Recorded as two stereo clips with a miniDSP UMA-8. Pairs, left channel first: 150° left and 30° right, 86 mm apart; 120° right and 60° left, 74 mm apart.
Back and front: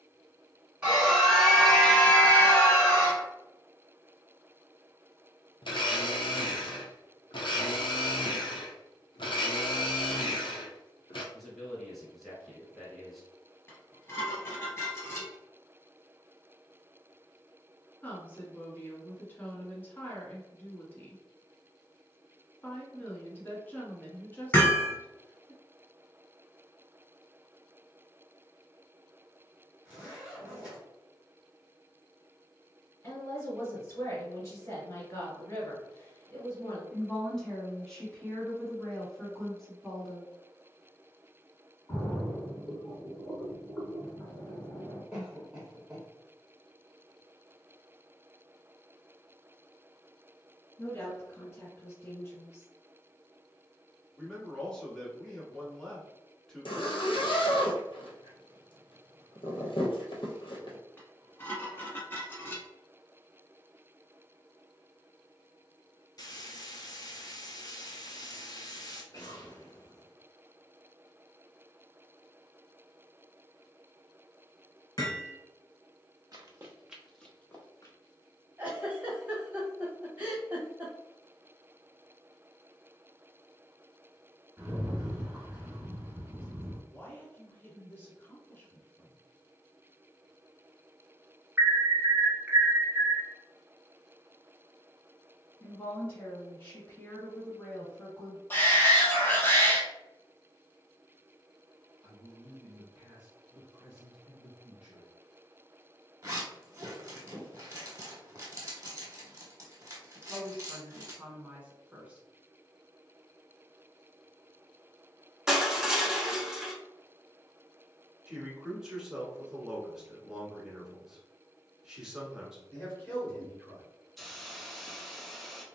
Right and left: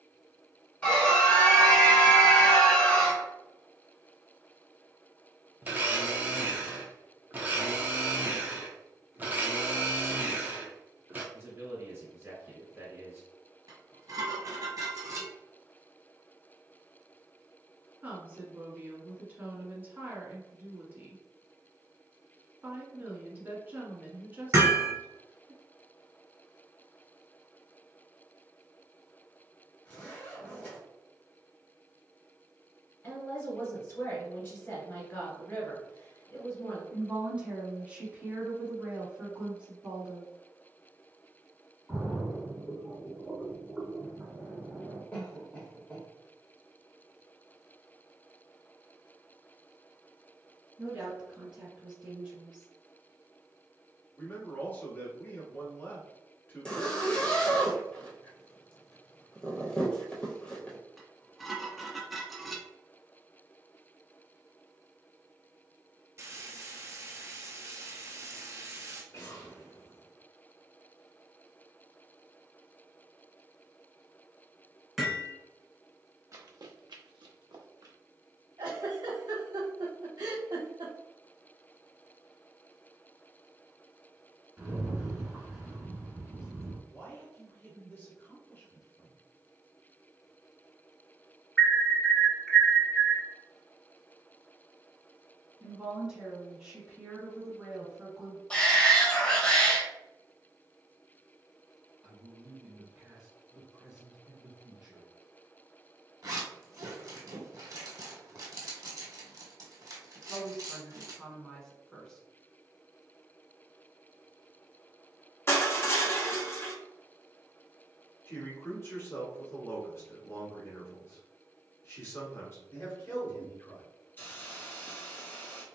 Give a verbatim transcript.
His ability as executive, that is. Come, said Boviel, with a tone of entire incredulity. Five million to that gentleman who just left. And Eliza wasn't swearing when she said, my God, the river. It was more... Involuntarily, she peered over the rail for a glimpse of Baldo. No doubt the contact was dangerous. Remember also that we have one left to... Involuntarily, she peered over the rail for a glimpse. I will live in the past, the present, and the future. It's always harder to economize at first. She recruits herself with a locust at longer intervals. She sometimes... They have killed him, he cried.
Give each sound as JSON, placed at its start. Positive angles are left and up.
{"t": 0.8, "sound": "a scream", "azimuth_deg": -80, "distance_m": 1.2}
{"t": 5.6, "sound": "a blender", "azimuth_deg": 125, "distance_m": 0.7}
{"t": 11.3, "sound": "a man speaking", "azimuth_deg": 60, "distance_m": 1.8}
{"t": 13.7, "sound": "dishes clattering", "azimuth_deg": 90, "distance_m": 1.7}
{"t": 18.0, "sound": "a woman speaking", "azimuth_deg": 100, "distance_m": 1.2}
{"t": 24.5, "sound": "hammering", "azimuth_deg": 90, "distance_m": 1.9}
{"t": 29.9, "sound": "a zipper", "azimuth_deg": -95, "distance_m": 1.8}
{"t": 33.0, "sound": "a woman speaking", "azimuth_deg": -170, "distance_m": 1.5}
{"t": 36.9, "sound": "a woman speaking", "azimuth_deg": 80, "distance_m": 1.3}
{"t": 41.9, "sound": "a splash", "azimuth_deg": 125, "distance_m": 1.5}
{"t": 45.1, "sound": "a cough", "azimuth_deg": -90, "distance_m": 1.3}
{"t": 50.8, "sound": "a woman speaking", "azimuth_deg": 120, "distance_m": 1.7}
{"t": 54.2, "sound": "a man speaking", "azimuth_deg": -135, "distance_m": 1.3}
{"t": 56.6, "sound": "a zipper", "azimuth_deg": 165, "distance_m": 0.9}
{"t": 61.0, "sound": "dishes clattering", "azimuth_deg": 150, "distance_m": 0.9}
{"t": 66.2, "sound": "frying", "azimuth_deg": 110, "distance_m": 0.6}
{"t": 69.1, "sound": "an explosion", "azimuth_deg": -170, "distance_m": 1.0}
{"t": 75.0, "sound": "hammering", "azimuth_deg": 145, "distance_m": 1.2}
{"t": 76.3, "sound": "running footsteps", "azimuth_deg": 15, "distance_m": 0.9}
{"t": 78.6, "sound": "a giggle", "azimuth_deg": 40, "distance_m": 1.3}
{"t": 84.6, "sound": "a rattle", "azimuth_deg": 10, "distance_m": 1.9}
{"t": 86.9, "sound": "a man speaking", "azimuth_deg": -155, "distance_m": 1.5}
{"t": 91.6, "sound": "an alarm", "azimuth_deg": -55, "distance_m": 0.8}
{"t": 95.6, "sound": "a woman speaking", "azimuth_deg": 125, "distance_m": 1.8}
{"t": 98.5, "sound": "a shout", "azimuth_deg": 180, "distance_m": 1.1}
{"t": 102.0, "sound": "a man speaking", "azimuth_deg": 15, "distance_m": 1.3}
{"t": 106.2, "sound": "a zipper", "azimuth_deg": 25, "distance_m": 1.2}
{"t": 110.2, "sound": "a woman speaking", "azimuth_deg": -60, "distance_m": 1.0}
{"t": 115.5, "sound": "crushing", "azimuth_deg": -105, "distance_m": 0.6}
{"t": 118.3, "sound": "a man speaking", "azimuth_deg": -110, "distance_m": 1.2}
{"t": 122.7, "sound": "a man speaking", "azimuth_deg": -160, "distance_m": 1.9}
{"t": 124.2, "sound": "a hiss", "azimuth_deg": -120, "distance_m": 0.7}